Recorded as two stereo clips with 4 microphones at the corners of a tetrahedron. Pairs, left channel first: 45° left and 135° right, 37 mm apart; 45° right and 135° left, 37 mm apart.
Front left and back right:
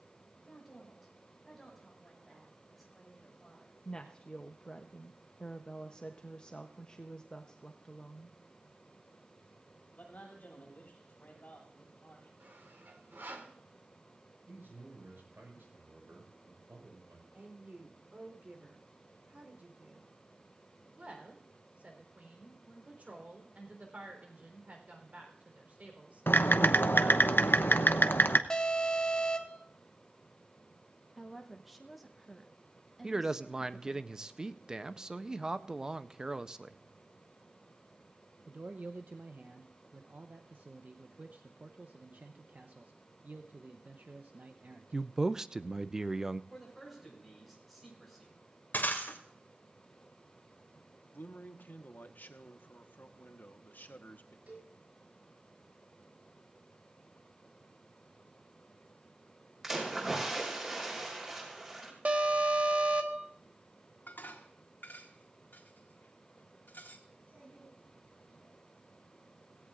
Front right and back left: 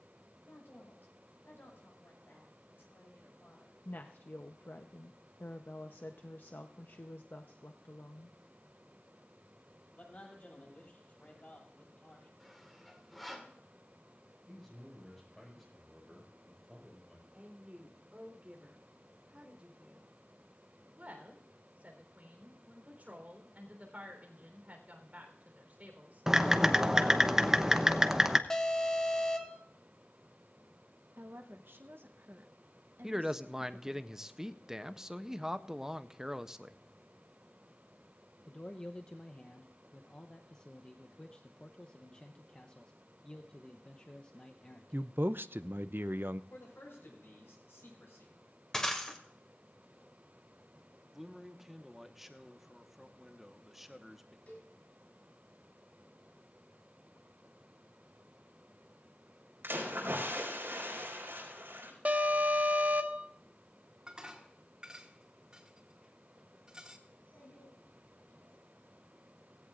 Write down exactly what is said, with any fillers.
Nasty old dragon, Arabella said to herself when she was thus left alone. But neither gentleman wished to break off with the party. These numerous pikes, however, were followed by... And you, O giver, how did you do? Well, said the queen, when the troll and the fire engine had gone back to their stables. However, she wasn't hurt. Peter doesn't mind getting his feet damp, so he hopped along carelessly. The door yielded to my hand with all that facility with which the portals of enchanted castles yield to the adventurous knight-errant. You boasted, my dear young... For the first of these, secrecy. Glimmering candlelight shone from a front window, the shutters... Be-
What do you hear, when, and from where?
0.5 s a woman speaking: 50° right, 6 m
3.9 s a woman speaking: 20° right, 0.8 m
9.9 s a man speaking: 5° right, 7 m
12.4 s sawing: 135° right, 1.9 m
14.5 s a man speaking: 135° right, 5.5 m
17.3 s a woman speaking: 170° right, 3.5 m
21.0 s a woman speaking: straight behind, 4 m
26.3 s typing on a keyboard: 55° left, 0.7 m
28.5 s an alarm: 5° left, 1.4 m
31.2 s a woman speaking: 135° left, 0.9 m
33.0 s a man speaking: 175° right, 0.6 m
38.5 s a man speaking: 110° right, 0.8 m
44.9 s a man speaking: 150° left, 0.5 m
46.5 s a man speaking: 45° right, 6.5 m
48.7 s breaking glass: 30° left, 2 m
51.0 s a man speaking: 50° left, 1.2 m
54.5 s a cowbell: 95° right, 7 m
59.6 s a splash: 150° left, 5 m
62.0 s an alarm: straight behind, 1.2 m
64.1 s dishes clattering: 65° left, 2 m
67.1 s a child speaking: 95° right, 10 m